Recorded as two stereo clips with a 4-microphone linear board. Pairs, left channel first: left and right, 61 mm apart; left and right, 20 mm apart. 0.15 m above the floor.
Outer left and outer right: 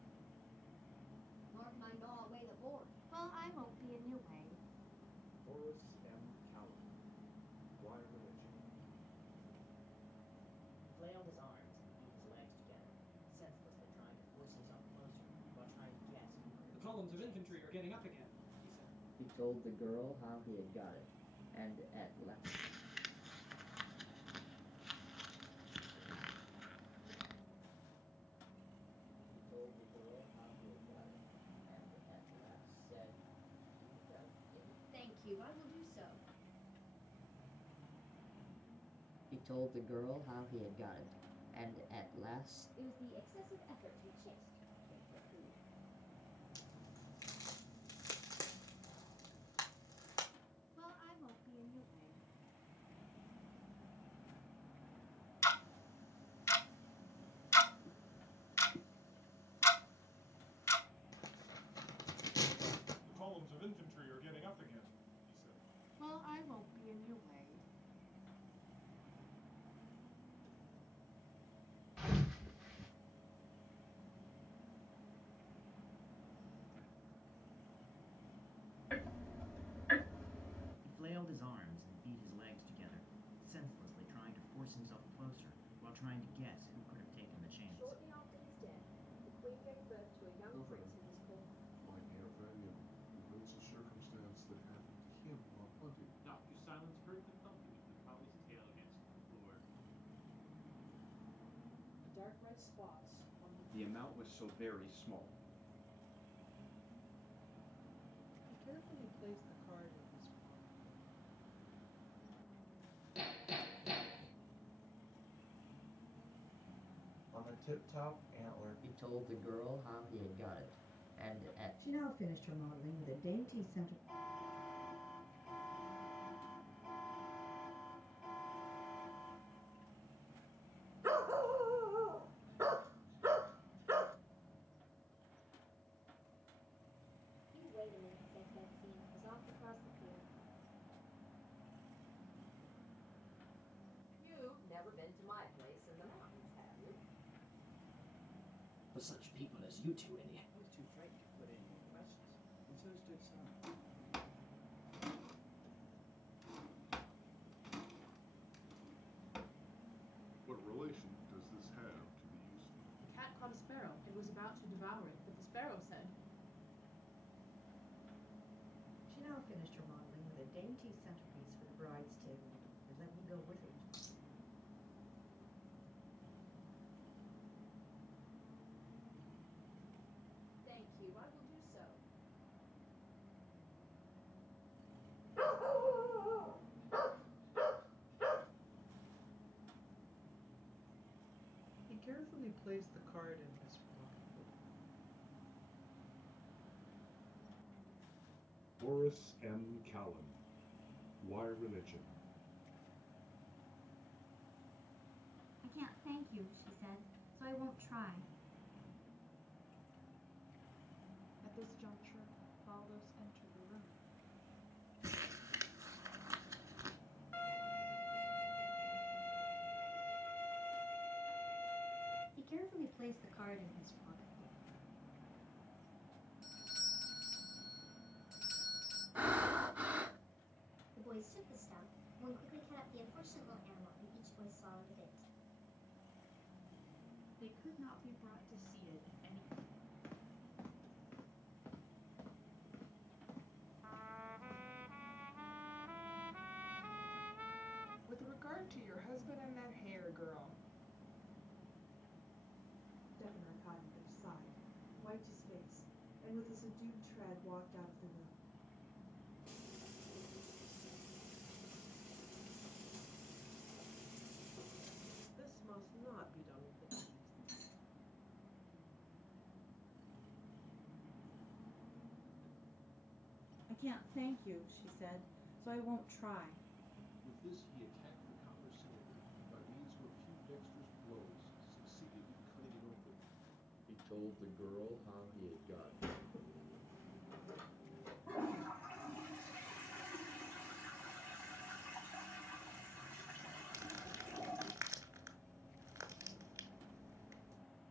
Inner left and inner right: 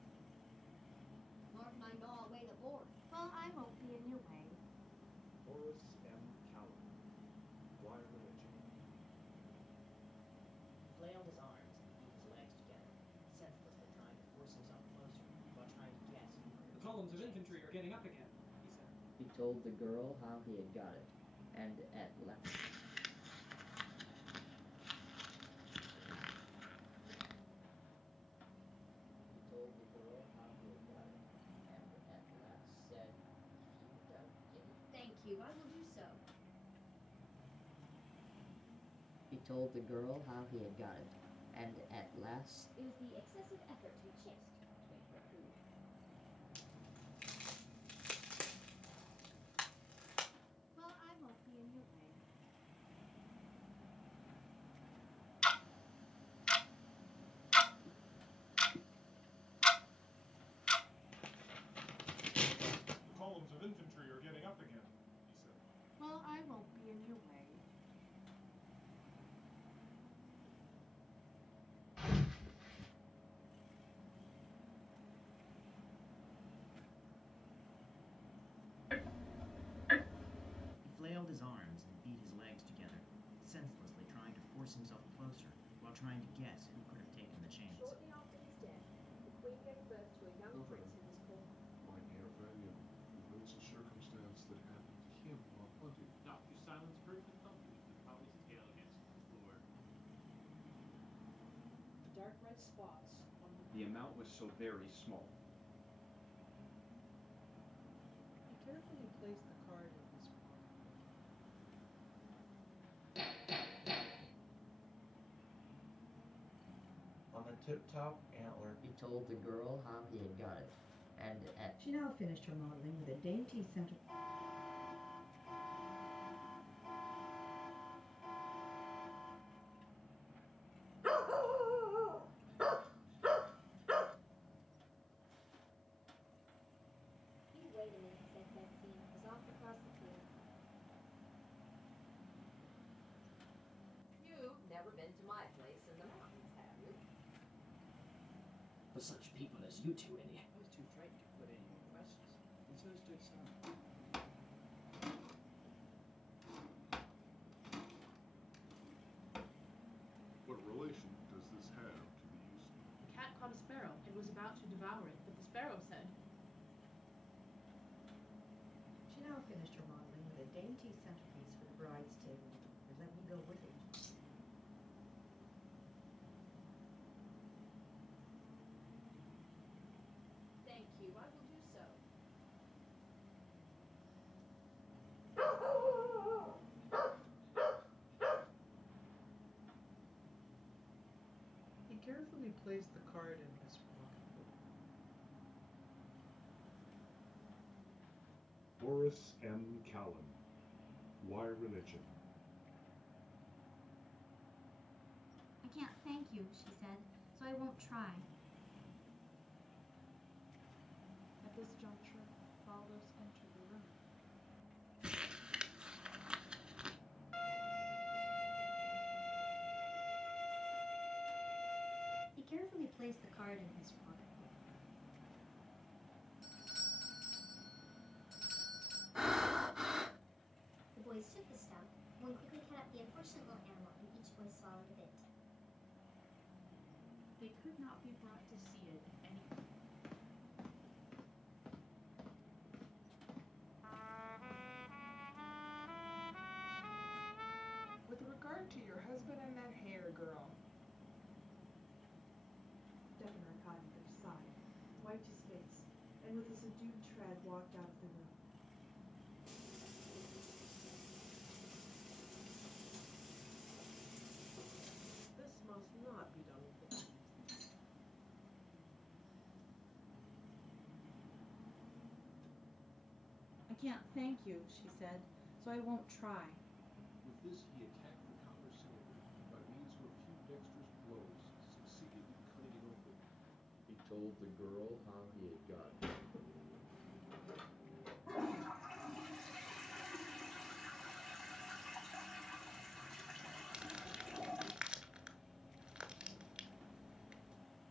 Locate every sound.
1.5 s a woman speaking: 35° left (ahead or behind), 4 m
3.1 s a woman speaking: 5° right (ahead or behind), 1.2 m
5.5 s a man speaking: 40° left (ahead or behind), 4.5 m
10.8 s a man speaking: 35° left (ahead or behind), 5 m
16.7 s a man speaking: centre (ahead or behind), 3.5 m
19.2 s a man speaking: 40° left (ahead or behind), 2 m
22.4 s crumpling: 5° right (ahead or behind), 0.5 m
29.3 s a man speaking: 35° left (ahead or behind), 5 m
34.9 s a woman speaking: 5° left (ahead or behind), 4 m
39.3 s a man speaking: 10° right (ahead or behind), 1.1 m
42.8 s a woman speaking: 35° left (ahead or behind), 2.5 m
46.5 s a crack: 85° left, 1.7 m
50.8 s a woman speaking: 20° left (ahead or behind), 1.8 m
55.4 s ticking: 45° left (ahead or behind), 0.6 m
61.1 s tearing paper: 80° left, 0.7 m
63.0 s a man speaking: 5° left (ahead or behind), 4 m
66.0 s a woman speaking: centre (ahead or behind), 1.3 m
72.0 s a thud: centre (ahead or behind), 1.6 m
78.9 s ticking: 30° left (ahead or behind), 5.5 m
80.8 s a man speaking: 30° right (ahead or behind), 1.4 m
87.7 s a man speaking: 20° left (ahead or behind), 5 m
90.5 s a man speaking: 45° left (ahead or behind), 3.5 m
96.2 s a man speaking: 25° left (ahead or behind), 1.7 m
102.0 s a woman speaking: 50° left (ahead or behind), 3.5 m
103.7 s a man speaking: 20° left (ahead or behind), 1.3 m
108.5 s a woman speaking: 20° left (ahead or behind), 4.5 m
113.2 s hammering: 5° right (ahead or behind), 3 m
117.3 s a man speaking: 65° left (ahead or behind), 3 m
118.8 s a man speaking: 15° right (ahead or behind), 1.6 m
121.8 s a woman speaking: 55° left (ahead or behind), 2.5 m
124.1 s a buzzer: 5° right (ahead or behind), 3.5 m
131.0 s a dog barking: 50° right (ahead or behind), 0.7 m
137.5 s a woman speaking: 15° left (ahead or behind), 4 m
144.2 s a woman speaking: 45° left (ahead or behind), 4 m
148.9 s a man speaking: 5° left (ahead or behind), 4.5 m
150.5 s a man speaking: 30° left (ahead or behind), 3 m
153.6 s a drawer: 5° right (ahead or behind), 0.9 m
160.5 s a man speaking: 15° right (ahead or behind), 1.1 m
163.0 s a woman speaking: 60° left (ahead or behind), 2 m
169.1 s a woman speaking: 5° right (ahead or behind), 2 m
173.9 s a dropped coin: 80° left, 1.8 m
180.6 s a woman speaking: 45° left (ahead or behind), 4 m
185.4 s a dog barking: 20° left (ahead or behind), 4.5 m
191.9 s a woman speaking: 5° right (ahead or behind), 1.5 m
198.8 s a man speaking: 5° right (ahead or behind), 3.5 m
205.6 s a woman speaking: 35° right (ahead or behind), 1.5 m
211.4 s a woman speaking: 15° left (ahead or behind), 1.6 m
215.0 s crumpling: 55° right (ahead or behind), 0.6 m
217.3 s a violin: 35° left (ahead or behind), 0.7 m
222.4 s a woman speaking: 25° left (ahead or behind), 1.6 m
226.4 s a doorbell: 5° right (ahead or behind), 4 m
229.2 s breathing: 25° right (ahead or behind), 0.8 m
231.0 s a woman speaking: 15° right (ahead or behind), 1.7 m
237.4 s a woman speaking: 20° left (ahead or behind), 2 m
239.5 s footsteps: 20° left (ahead or behind), 2.0 m; by 244.6 s 45° left (ahead or behind), 4.5 m
243.8 s a trumpet: 25° right (ahead or behind), 0.5 m
248.1 s a woman speaking: centre (ahead or behind), 1.3 m
253.2 s a woman speaking: 50° left (ahead or behind), 2 m
259.5 s frying: 15° left (ahead or behind), 4 m
265.4 s a woman speaking: 5° left (ahead or behind), 2 m
266.9 s a rattle: 35° left (ahead or behind), 4 m
273.7 s a woman speaking: 35° left (ahead or behind), 2.5 m
277.2 s a man speaking: centre (ahead or behind), 5 m
283.9 s a man speaking: centre (ahead or behind), 1.7 m
286.0 s a sliding door: 40° left (ahead or behind), 3 m
288.3 s a toilet flushing: 25° left (ahead or behind), 4 m
293.7 s crumpling: 55° right (ahead or behind), 0.9 m